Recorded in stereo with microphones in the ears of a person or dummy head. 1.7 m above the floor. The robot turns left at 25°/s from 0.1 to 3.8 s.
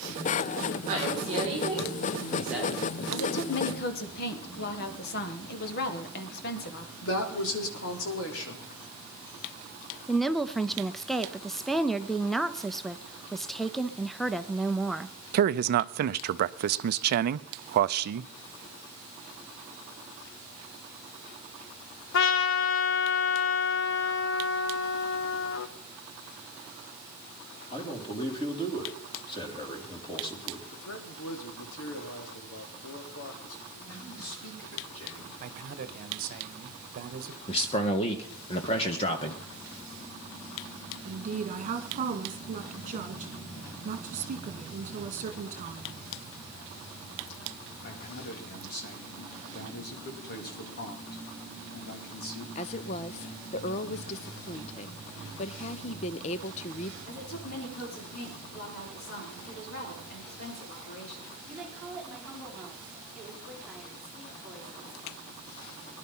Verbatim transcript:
I don't see anything, he said. As it took many coats of paint to blot out the sign, it was rather inexpensive. That was his consolation. The nimble Frenchman escaped, but the Spaniard, being not so swift, was taken and heard of no more. Carrie has not finished her breakfast, Miss Channing, quoth she. I don't believe he'll do it, said Harry impulsively. The threatened woods would materialize at about four o'clock. Speak of it, Jane. I patted him, saying, that is a... We've sprung a leak, and the pressure's dropping. Indeed, I have promised not to judge, not to speak of it until a certain time. I patted him, saying, that is a good place for ponds, and I can see... As it was, the Earl was disappointed. But had he been able to read... As it took many coats of paint to blot out the sun, it was rather an expensive operation. You may call it my humble house. It was quick iron, sweet voices.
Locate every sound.
0.9 s a woman speaking: 135° right, 5.5 m; by 3.0 s 170° left, 5.5 m
3.1 s a woman speaking: 75° left (ahead or behind), 1.6 m; by 6.9 s 55° left (ahead or behind), 1.6 m
7.0 s a woman speaking: 75° left (ahead or behind), 3.5 m
10.1 s a woman speaking: centre (ahead or behind), 0.5 m
15.3 s a man speaking: 55° right (ahead or behind), 0.6 m
22.1 s a trumpet: 75° left (ahead or behind), 0.9 m
27.7 s a man speaking: 25° left (ahead or behind), 3.5 m
30.7 s a man speaking: 75° left (ahead or behind), 2.5 m
33.7 s a man speaking: 85° left, 7 m
35.4 s a man speaking: 50° right (ahead or behind), 1.4 m
37.5 s a man speaking: 30° left (ahead or behind), 0.9 m
41.0 s a woman speaking: 40° right (ahead or behind), 2.5 m
47.8 s a man speaking: 60° left (ahead or behind), 2.5 m
52.5 s a woman speaking: 40° left (ahead or behind), 0.7 m
57.1 s a woman speaking: 90° left, 5.5 m
61.5 s a woman speaking: centre (ahead or behind), 6 m